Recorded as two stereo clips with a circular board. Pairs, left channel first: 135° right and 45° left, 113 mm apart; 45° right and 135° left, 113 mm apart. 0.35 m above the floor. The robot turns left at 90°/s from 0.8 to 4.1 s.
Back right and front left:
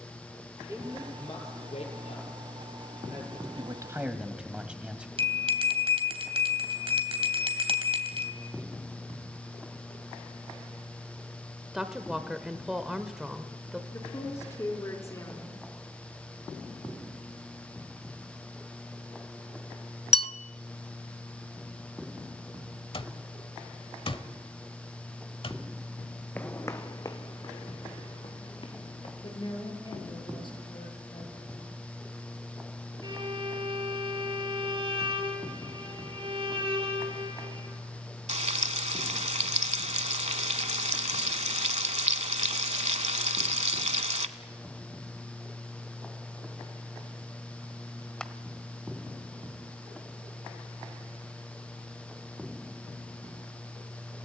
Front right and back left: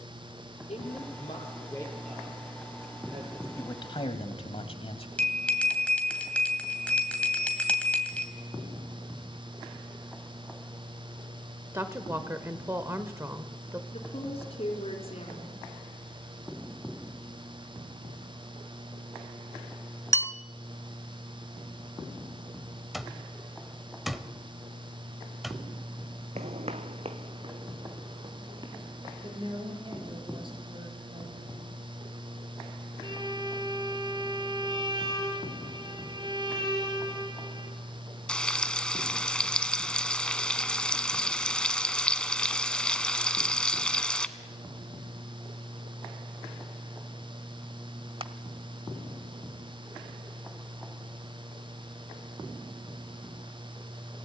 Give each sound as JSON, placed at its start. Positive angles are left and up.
{"t": 0.7, "sound": "a man speaking", "azimuth_deg": -20, "distance_m": 8.5}
{"t": 3.6, "sound": "a man speaking", "azimuth_deg": 15, "distance_m": 2.0}
{"t": 5.2, "sound": "a bell", "azimuth_deg": 30, "distance_m": 2.5}
{"t": 11.7, "sound": "a woman speaking", "azimuth_deg": 125, "distance_m": 1.0}
{"t": 13.9, "sound": "a woman speaking", "azimuth_deg": -70, "distance_m": 4.0}
{"t": 20.1, "sound": "a bell", "azimuth_deg": -110, "distance_m": 0.6}
{"t": 22.9, "sound": "an alarm clock", "azimuth_deg": -135, "distance_m": 1.0}
{"t": 26.4, "sound": "footsteps", "azimuth_deg": 150, "distance_m": 1.4}
{"t": 29.2, "sound": "a woman speaking", "azimuth_deg": 180, "distance_m": 5.5}
{"t": 33.0, "sound": "a violin", "azimuth_deg": 90, "distance_m": 2.5}
{"t": 38.3, "sound": "frying", "azimuth_deg": 35, "distance_m": 0.9}
{"t": 48.2, "sound": "crushing", "azimuth_deg": 145, "distance_m": 1.1}